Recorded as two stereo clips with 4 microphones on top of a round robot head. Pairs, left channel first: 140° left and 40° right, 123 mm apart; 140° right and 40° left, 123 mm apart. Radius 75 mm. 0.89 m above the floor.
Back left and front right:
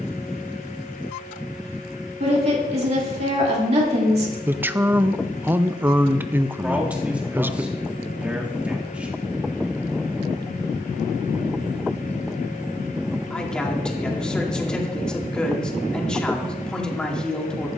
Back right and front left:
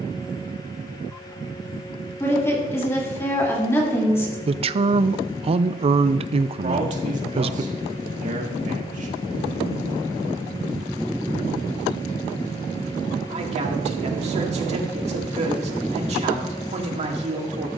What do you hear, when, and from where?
2.2 s a woman speaking: 70° right, 2.5 m
4.5 s a man speaking: 30° left, 0.5 m
6.6 s a man speaking: 40° left, 2 m
13.3 s a man speaking: 60° left, 1.8 m